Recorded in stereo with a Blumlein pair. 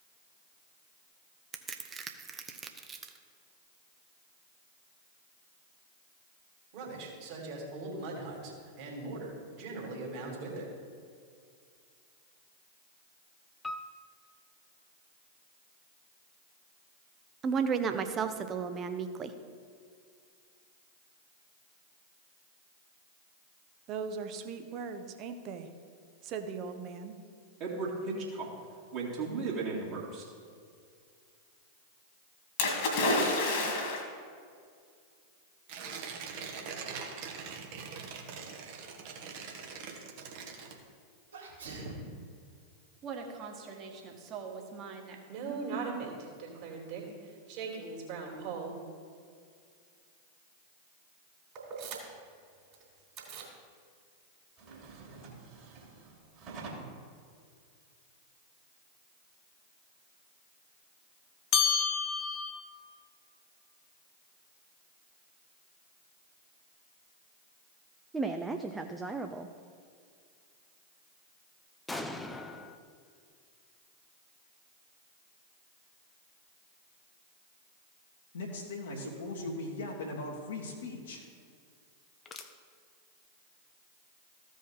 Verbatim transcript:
Rubbish, such as old mud huts and mortar, generally abounds with it. I'm wondering that myself, said the little man meekly. Those are sweet words, ain't they? Said the old man. Edward Hitchcock went to live in Amherst. What a consternation of soul was mine that... No, not a bit, declared Dick, shaking his brown poll. You may imagine how desirable. Next thing, I suppose you'll be yapping about free speech.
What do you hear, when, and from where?
1.5 s a crack: 20° right, 0.8 m
6.7 s a man speaking: 45° right, 3 m
13.6 s a piano: 10° left, 0.5 m
17.4 s a woman speaking: 25° right, 0.8 m
23.9 s a woman speaking: 35° right, 0.9 m
27.6 s a man speaking: 45° right, 2.5 m
32.6 s a splash: 45° left, 1.9 m
35.7 s tearing paper: 50° right, 1.4 m
41.3 s a sneeze: 70° right, 2.5 m
43.0 s a woman speaking: 35° right, 1.8 m
45.3 s a woman speaking: 45° right, 3 m
51.5 s keys jangling: 40° right, 3 m
54.6 s a drawer: 35° right, 2.5 m
61.5 s a bell: 30° left, 1.2 m
68.1 s a woman speaking: 10° right, 0.5 m
71.9 s an explosion: 5° left, 0.6 m
78.3 s a man speaking: 65° left, 1.4 m
82.2 s crushing: 25° left, 0.8 m